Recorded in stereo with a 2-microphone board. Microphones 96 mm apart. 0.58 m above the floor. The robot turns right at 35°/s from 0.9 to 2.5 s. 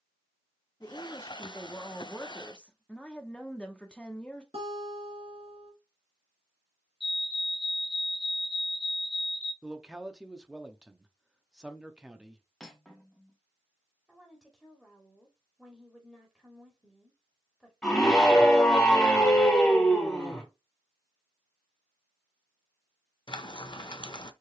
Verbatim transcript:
The English people were all workers, and I had known them for ten years. The locality was Wellington, Sumner County. I wanted to kill Raoul when he would not come with me, but...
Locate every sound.
0.8 s a woman speaking: 25° left (ahead or behind), 0.7 m; by 4.4 s 10° left (ahead or behind), 0.7 m
4.5 s a guitar: 85° right, 2 m
7.0 s a fire alarm: 15° left (ahead or behind), 1.8 m
9.6 s a man speaking: 5° right (ahead or behind), 0.6 m
12.6 s cutlery clinking: 5° left (ahead or behind), 0.9 m
14.1 s a woman speaking: 5° right (ahead or behind), 1.5 m
17.8 s a scream: 15° left (ahead or behind), 2 m
23.3 s frying: 55° left (ahead or behind), 0.6 m